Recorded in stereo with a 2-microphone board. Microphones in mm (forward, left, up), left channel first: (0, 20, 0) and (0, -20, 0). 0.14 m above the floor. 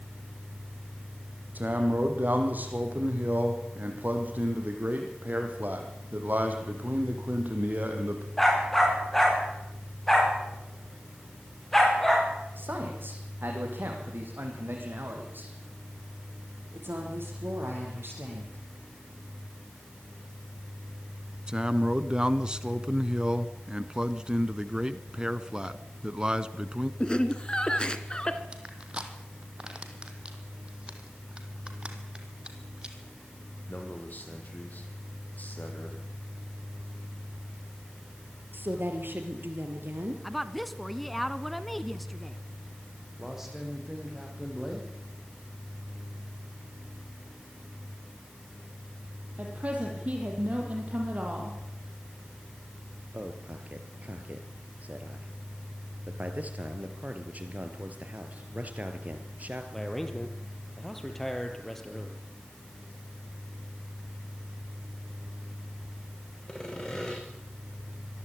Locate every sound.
1.6 s a man speaking: 45° right (ahead or behind), 5 m
8.4 s a dog barking: 10° left (ahead or behind), 7.5 m
12.6 s a man speaking: 60° right (ahead or behind), 6 m
16.7 s a woman speaking: 75° right (ahead or behind), 6.5 m
21.5 s a man speaking: 20° right (ahead or behind), 1.1 m
27.0 s laughter: 25° left (ahead or behind), 1.9 m
28.5 s crushing: 25° right (ahead or behind), 2.5 m
33.7 s a man speaking: 45° left (ahead or behind), 5 m
38.5 s a woman speaking: 60° right (ahead or behind), 3 m
40.2 s a woman speaking: 5° left (ahead or behind), 1.1 m
43.2 s a man speaking: 5° right (ahead or behind), 7.5 m
49.4 s a woman speaking: 35° right (ahead or behind), 4.5 m
53.1 s a man speaking: 40° right (ahead or behind), 3 m
59.7 s a man speaking: 10° left (ahead or behind), 3 m
66.5 s sawing: 20° left (ahead or behind), 5.5 m